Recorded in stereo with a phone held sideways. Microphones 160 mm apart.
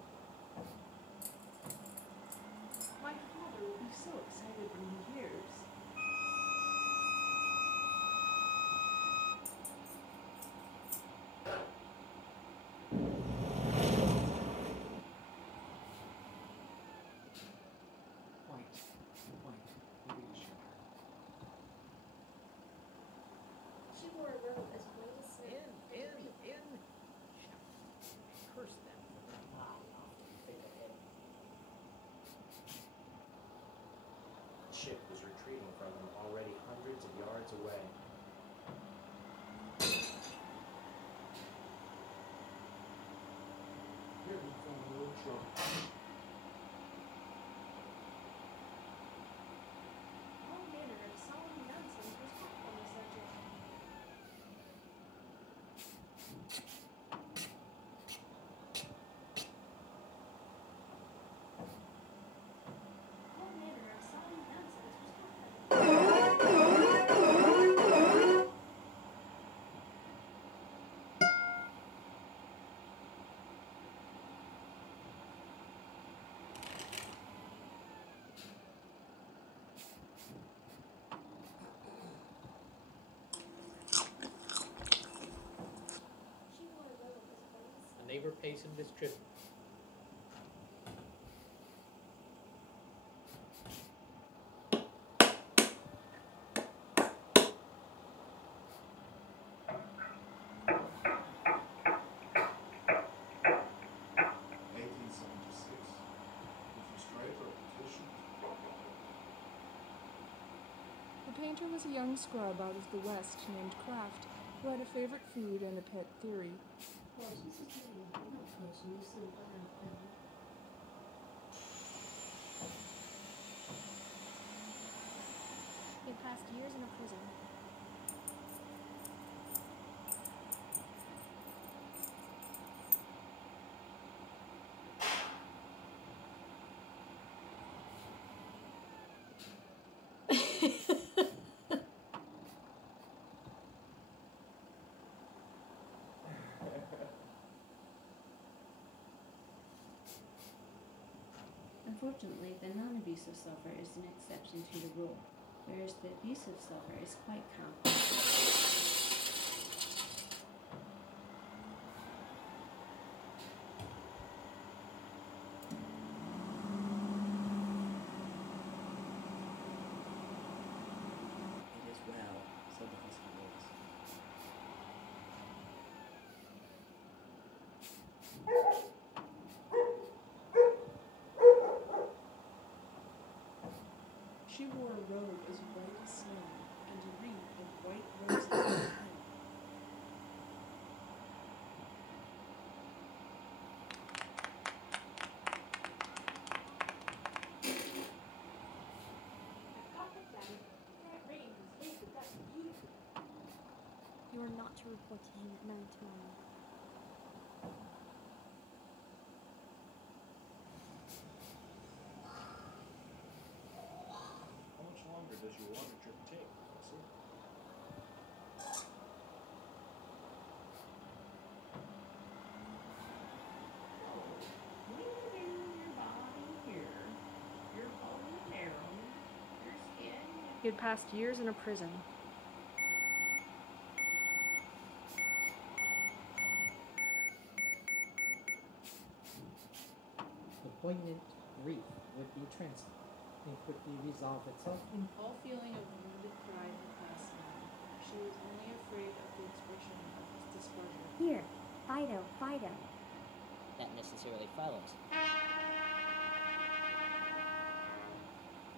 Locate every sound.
1.2 s keys jangling: 65° right (ahead or behind), 1.7 m
3.0 s a woman speaking: 10° left (ahead or behind), 2 m
6.0 s a violin: 60° right (ahead or behind), 0.7 m
9.4 s keys jangling: 40° left (ahead or behind), 6 m
11.4 s knocking: 20° left (ahead or behind), 4 m
12.9 s a whoosh: 45° right (ahead or behind), 0.6 m
18.5 s a woman speaking: 5° right (ahead or behind), 2.0 m
23.9 s a woman speaking: 80° left, 5 m
25.4 s a man speaking: 10° right (ahead or behind), 1.4 m
29.5 s a man speaking: 50° left (ahead or behind), 5.5 m
34.7 s a man speaking: 25° left (ahead or behind), 3 m
39.8 s breaking glass: 25° left (ahead or behind), 4.5 m
44.2 s a man speaking: 40° left (ahead or behind), 6 m
45.5 s an explosion: 25° right (ahead or behind), 4.5 m
50.4 s a woman speaking: 55° right (ahead or behind), 3.5 m
53.6 s an explosion: 70° right (ahead or behind), 2.5 m
56.5 s tape being pulled: 25° right (ahead or behind), 0.7 m
63.3 s a woman speaking: 40° left (ahead or behind), 6 m
65.7 s an alarm: 60° right (ahead or behind), 1.1 m
71.2 s a guitar: 50° left (ahead or behind), 1.2 m
76.5 s a pop: 60° right (ahead or behind), 2.5 m
81.6 s throat clearing: 85° left, 2.5 m
83.3 s chewing: 15° right (ahead or behind), 0.6 m
86.5 s a woman speaking: 45° left (ahead or behind), 2.5 m
88.0 s a man speaking: 65° left (ahead or behind), 1.2 m
90.9 s a cupboard door: 15° left (ahead or behind), 2 m
94.7 s hammering: 15° right (ahead or behind), 0.6 m
99.7 s hammering: 85° left, 2.5 m
104.7 s a man speaking: 50° right (ahead or behind), 5 m
108.4 s tapping: 85° left, 4 m
111.3 s a woman speaking: 35° right (ahead or behind), 0.7 m
117.1 s a woman speaking: 80° left, 4.5 m
121.5 s sawing: 35° left (ahead or behind), 2.5 m
126.1 s a woman speaking: 35° right (ahead or behind), 0.6 m
128.1 s keys jangling: 80° left, 0.8 m
135.0 s a gunshot: 55° left (ahead or behind), 5 m
140.3 s a giggle: 40° left (ahead or behind), 0.7 m
146.2 s laughter: 65° left (ahead or behind), 1.2 m
151.8 s a woman speaking: 60° left (ahead or behind), 1.7 m
157.8 s breaking glass: 35° right (ahead or behind), 0.7 m
163.8 s a cupboard door: 55° left (ahead or behind), 1.3 m
165.6 s a microwave: 20° left (ahead or behind), 0.8 m
171.7 s a man speaking: 60° right (ahead or behind), 2 m
178.5 s a dog barking: 60° left (ahead or behind), 2.5 m
184.5 s a woman speaking: 65° left (ahead or behind), 1.7 m
188.3 s throat clearing: 30° right (ahead or behind), 1.5 m
193.9 s a clap: centre (ahead or behind), 0.8 m
197.6 s crushing: 75° left (ahead or behind), 3 m
199.7 s a woman speaking: 30° left (ahead or behind), 3 m
204.3 s a woman speaking: 45° left (ahead or behind), 0.7 m
210.7 s laughter: 5° left (ahead or behind), 4.5 m
214.8 s a man speaking: 60° right (ahead or behind), 1.9 m
218.6 s a squeak: 30° left (ahead or behind), 0.7 m
224.0 s a woman speaking: 70° left (ahead or behind), 4 m
230.6 s a woman speaking: 10° left (ahead or behind), 0.6 m
232.8 s a ringtone: 15° right (ahead or behind), 0.8 m
240.6 s a man speaking: 75° left (ahead or behind), 0.9 m
245.2 s a woman speaking: 70° right (ahead or behind), 2.5 m
251.2 s a woman speaking: 10° left (ahead or behind), 0.8 m
253.8 s a man speaking: 40° right (ahead or behind), 0.6 m
255.1 s a trumpet: 55° left (ahead or behind), 3.5 m